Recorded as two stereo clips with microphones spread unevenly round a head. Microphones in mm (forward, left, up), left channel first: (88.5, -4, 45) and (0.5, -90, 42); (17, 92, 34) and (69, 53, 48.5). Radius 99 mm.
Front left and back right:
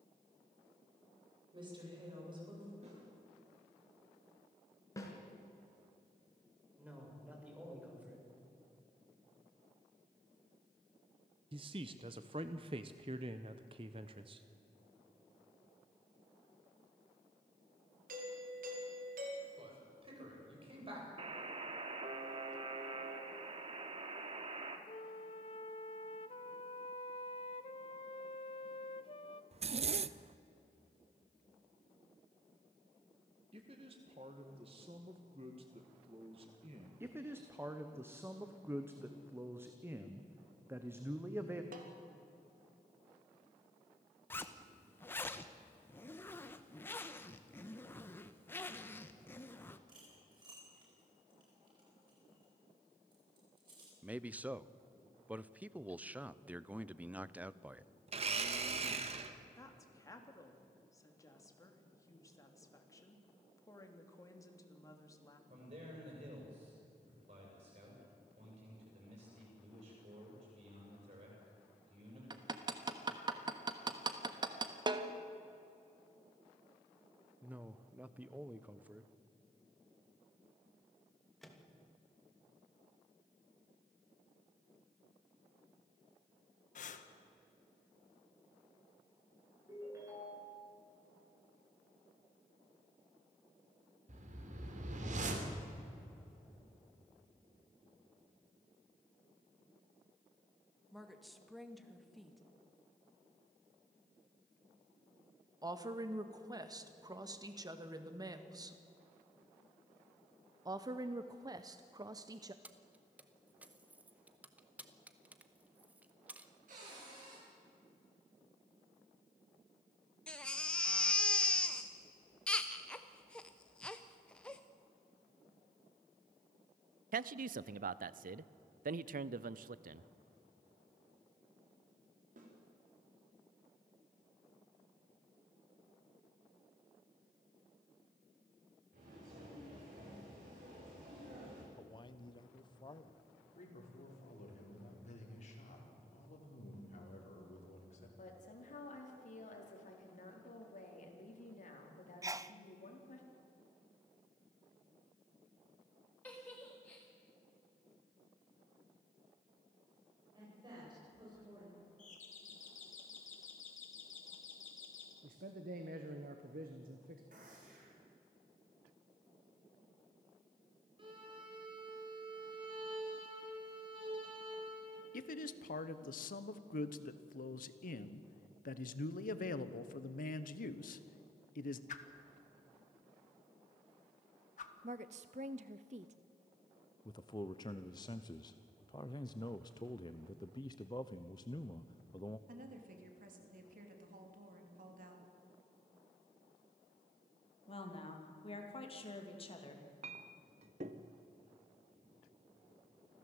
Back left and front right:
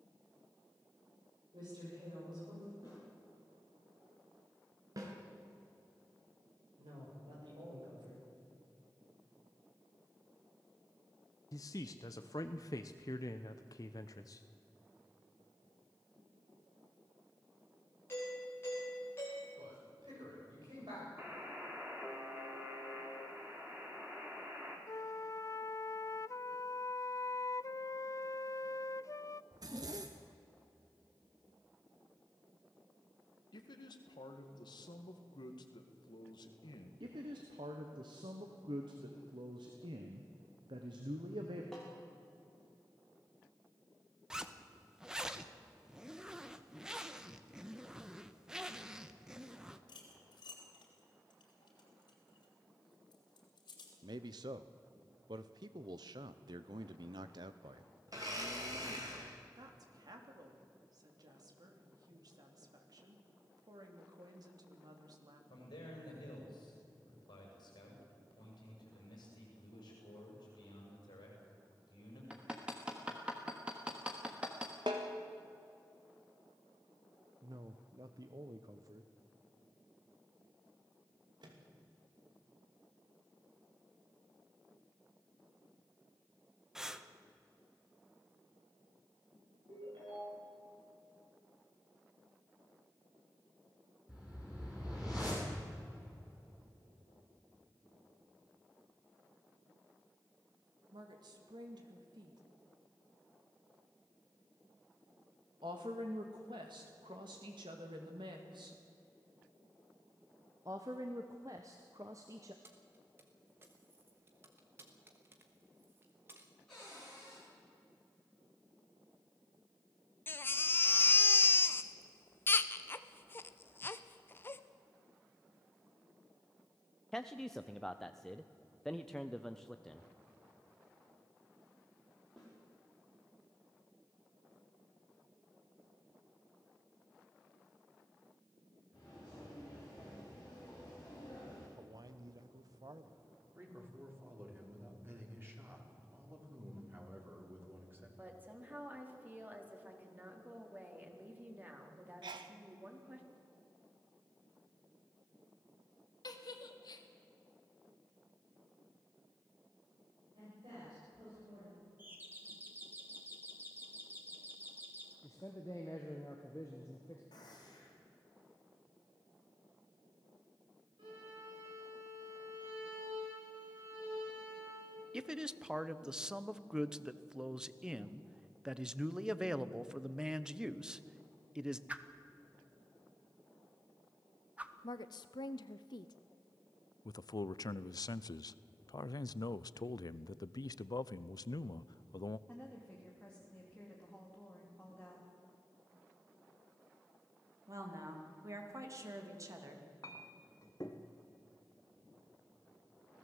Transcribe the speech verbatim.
Mister Penrose? No, not the only comfort. He ceased as a frightened face peered in at the cave entrance. What? Pickering, you came back. If it is part of the sum of goods that flows in, if it is part of the sum of goods that flows in, that is newly available. Maybe so, but if people will shop, they're going to be knocked out by it. That's capital, said Jasper in huge satisfaction, pouring the coins into the mother's lap. From there in the hills, replied the scout, pointing to the misty bluish gorge beyond the Terek. Do you know? No, not the only comfort. Margaret sprang to her feet. Offer and request crossed each other in the mails. Offer and request crossed each other. Can't you do something about that, Sid? Then he turned to von Schlichten. Three or four followed him without bidding a shot, all of whom, however, with one exception. But somehow I feel as if I could not go away and leave you now without asking you one question. At best, post-mortem. We spent the day measuring our provisions and fixing. If it is part of the sum of goods that flows in, that is newly available for the man's use, it is... Margaret sprang to her feet. With a full return of his senses, Tarzan's nose told him that the beast above him was Numa, although... Another figure presently appeared at the hall door and called out. Well now, we are quite sure of each other.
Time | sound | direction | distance
1.5 | a woman speaking | 85° right | 9 m
2.8 | a snare drum | 105° right | 9.5 m
5.0 | a snare drum | 20° right | 4.5 m
6.8 | a man speaking | 55° right | 7 m
11.5 | a man speaking | 175° right | 0.6 m
18.1 | a doorbell | 150° right | 5 m
19.6 | a man speaking | 90° right | 7.5 m
21.2 | a buzzer | 105° right | 1.7 m
24.9 | a flute | 100° left | 0.6 m
29.5 | a zipper | 95° right | 0.7 m
33.5 | a man speaking | 165° left | 1.8 m
37.0 | a man speaking | 65° right | 1.3 m
41.7 | a snare drum | 130° right | 3 m
44.3 | a zipper | straight ahead | 0.8 m
49.9 | cutlery clinking | 155° left | 4.5 m
54.0 | a man speaking | 55° right | 0.7 m
58.1 | a blender | 105° right | 1.5 m
59.6 | a woman speaking | 20° right | 3 m
65.5 | a man speaking | 175° left | 7 m
72.3 | hammering | 100° right | 1.2 m
74.9 | a snare drum | 85° right | 1.5 m
77.4 | a man speaking | 60° right | 0.8 m
81.4 | a microwave | 45° right | 2.5 m
86.8 | breathing | 40° left | 1.2 m
89.7 | a ringtone | 70° right | 9 m
94.1 | a whoosh | 120° right | 3 m
100.9 | a woman speaking | 45° right | 2.5 m
105.6 | a woman speaking | 75° right | 1.9 m
110.7 | a woman speaking | 80° right | 0.7 m
112.6 | keys jangling | 60° right | 1.1 m
116.7 | a cupboard door | 130° right | 9.5 m
120.3 | a baby crying | 110° left | 0.6 m
127.1 | a man speaking | 130° right | 0.6 m
132.4 | a snare drum | 130° right | 4.5 m
138.9 | footsteps | 125° right | 8.5 m
141.8 | a man speaking | 10° right | 1.4 m
143.6 | a man speaking | 15° left | 5 m
148.2 | a woman speaking | 25° left | 4 m
152.2 | a sneeze | 70° right | 0.8 m
156.2 | a giggle | 125° left | 1.9 m
160.3 | a woman speaking | 80° right | 7.5 m
162.0 | a doorbell | 25° left | 3.5 m
165.2 | a man speaking | 145° right | 1.3 m
167.3 | a gunshot | 175° right | 4 m
171.0 | a violin | 85° right | 5.5 m
175.1 | a man speaking | 40° left | 1.1 m
181.9 | a whoosh | 30° left | 1.3 m
184.8 | a woman speaking | 175° left | 0.6 m
187.1 | a man speaking | 115° left | 0.6 m
192.5 | a woman speaking | 135° right | 3 m
197.7 | a woman speaking | straight ahead | 3 m
200.0 | a clink | 150° right | 0.8 m